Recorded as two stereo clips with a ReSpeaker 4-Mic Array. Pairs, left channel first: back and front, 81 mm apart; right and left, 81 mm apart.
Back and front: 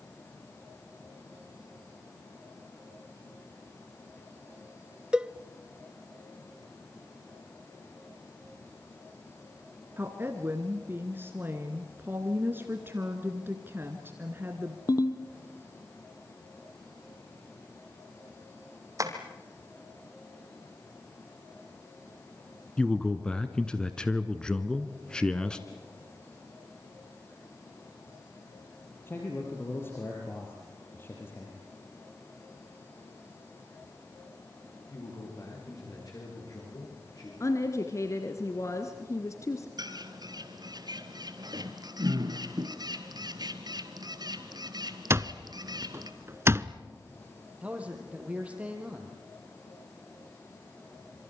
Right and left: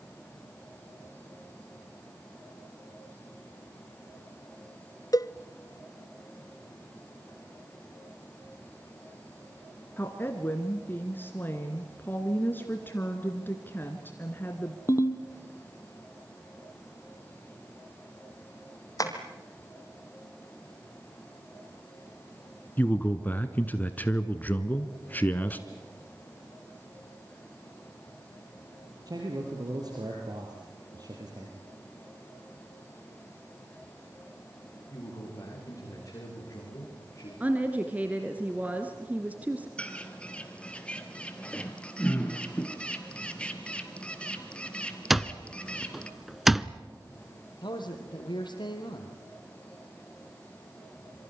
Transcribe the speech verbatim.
How Edwin, being slain, Paulinus returned into Kent and had the You will go back into that terrible jungle? She asked. Chunky looked at the little square cloth and shook his head. You will go back into that terrible jungle? She... Uneducated as he was, he was too... How is it that we are staying on?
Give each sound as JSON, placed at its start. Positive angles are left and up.
{"t": 5.1, "sound": "a cowbell", "azimuth_deg": -75, "distance_m": 0.5}
{"t": 10.0, "sound": "a woman speaking", "azimuth_deg": -45, "distance_m": 1.6}
{"t": 14.9, "sound": "a ringtone", "azimuth_deg": -140, "distance_m": 1.7}
{"t": 19.0, "sound": "tapping", "azimuth_deg": -45, "distance_m": 2.5}
{"t": 22.8, "sound": "a man speaking", "azimuth_deg": -115, "distance_m": 1.1}
{"t": 29.1, "sound": "a man speaking", "azimuth_deg": 120, "distance_m": 3.5}
{"t": 34.9, "sound": "a man speaking", "azimuth_deg": -140, "distance_m": 9.5}
{"t": 37.4, "sound": "a woman speaking", "azimuth_deg": 155, "distance_m": 1.6}
{"t": 39.8, "sound": "a bird", "azimuth_deg": -15, "distance_m": 2.0}
{"t": 45.1, "sound": "an alarm clock", "azimuth_deg": 5, "distance_m": 0.8}
{"t": 47.6, "sound": "a man speaking", "azimuth_deg": -75, "distance_m": 4.0}